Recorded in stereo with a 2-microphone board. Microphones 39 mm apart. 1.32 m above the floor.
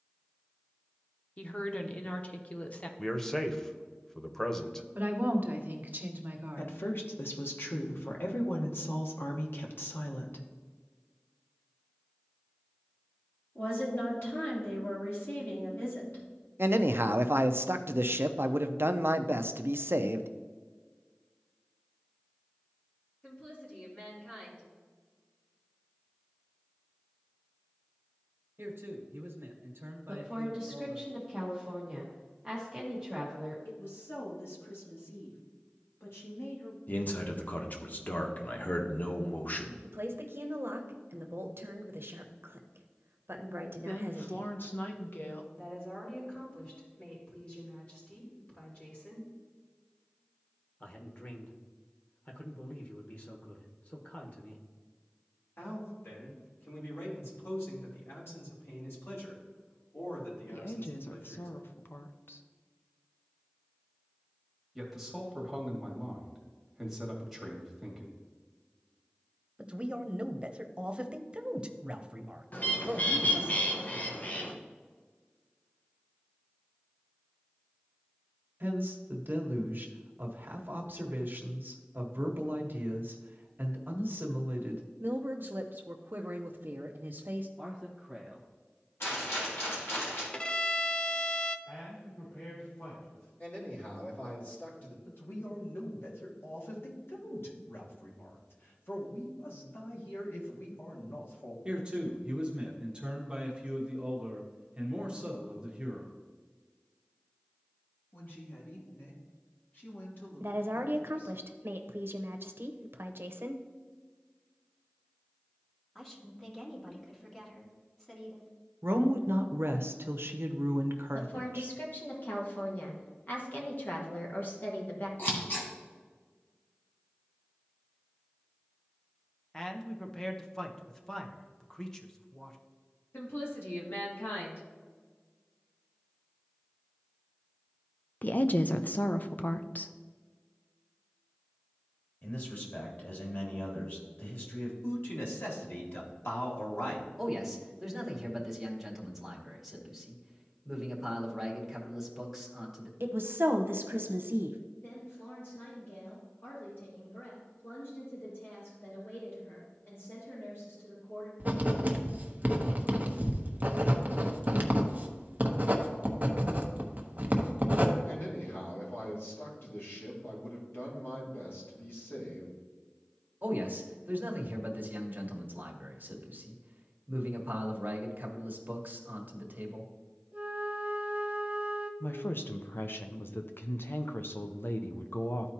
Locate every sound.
1.4 s a woman speaking: 35° left (ahead or behind), 0.9 m
3.0 s a man speaking: 10° left (ahead or behind), 0.8 m
5.0 s a woman speaking: 50° right (ahead or behind), 1.2 m
6.6 s a woman speaking: 65° left (ahead or behind), 1.2 m
13.6 s a woman speaking: 85° left, 3.5 m
16.6 s a man speaking: 75° right (ahead or behind), 0.5 m
23.2 s a woman speaking: 35° left (ahead or behind), 3 m
28.6 s a man speaking: 80° right, 1.3 m
30.1 s a woman speaking: 5° right (ahead or behind), 1.4 m
33.6 s a woman speaking: 75° left (ahead or behind), 2.5 m
36.9 s a man speaking: 45° left (ahead or behind), 1.0 m
39.8 s a woman speaking: 75° right (ahead or behind), 1.0 m
43.9 s a woman speaking: 60° left (ahead or behind), 1.2 m
45.5 s a woman speaking: 35° left (ahead or behind), 3.5 m
50.8 s a man speaking: 40° left (ahead or behind), 1.3 m
55.6 s a man speaking: 85° left, 3.5 m
60.5 s a woman speaking: 70° left (ahead or behind), 0.7 m
64.8 s a man speaking: centre (ahead or behind), 2 m
69.6 s a man speaking: 30° right (ahead or behind), 0.7 m
72.5 s a bird: 45° left (ahead or behind), 1.0 m
78.6 s a man speaking: 55° right (ahead or behind), 1.3 m
85.0 s a woman speaking: 65° right (ahead or behind), 0.5 m
87.6 s a man speaking: 10° left (ahead or behind), 1.3 m
89.0 s a rattle: 90° left, 3.5 m
90.3 s a violin: 25° left (ahead or behind), 0.5 m
91.7 s a man speaking: 70° left (ahead or behind), 3 m
93.4 s a man speaking: 40° left (ahead or behind), 3 m
95.0 s a man speaking: 70° left (ahead or behind), 2.0 m
101.7 s a man speaking: 25° right (ahead or behind), 1.4 m
108.1 s a woman speaking: 60° left (ahead or behind), 2.5 m
110.4 s a woman speaking: 75° right (ahead or behind), 0.8 m
116.0 s a woman speaking: 15° left (ahead or behind), 2.5 m
118.8 s a woman speaking: 75° right (ahead or behind), 0.7 m
121.1 s a woman speaking: 55° left (ahead or behind), 1.7 m
125.2 s scissors: 55° left (ahead or behind), 2.0 m
129.5 s a man speaking: 15° left (ahead or behind), 0.9 m
133.1 s a woman speaking: 85° left, 2 m
138.2 s a woman speaking: 45° left (ahead or behind), 0.5 m
142.2 s a man speaking: 60° left (ahead or behind), 3 m
144.8 s a man speaking: 70° left (ahead or behind), 1.9 m
147.2 s a man speaking: centre (ahead or behind), 1.9 m
153.0 s a woman speaking: 70° right (ahead or behind), 0.9 m
154.8 s a woman speaking: 70° left (ahead or behind), 3.5 m
161.4 s writing: 45° right (ahead or behind), 0.9 m
168.1 s a man speaking: 70° left (ahead or behind), 2.5 m
173.4 s a man speaking: 50° right (ahead or behind), 1.3 m
180.3 s a flute: 40° right (ahead or behind), 1.0 m
182.0 s a woman speaking: 65° left (ahead or behind), 0.6 m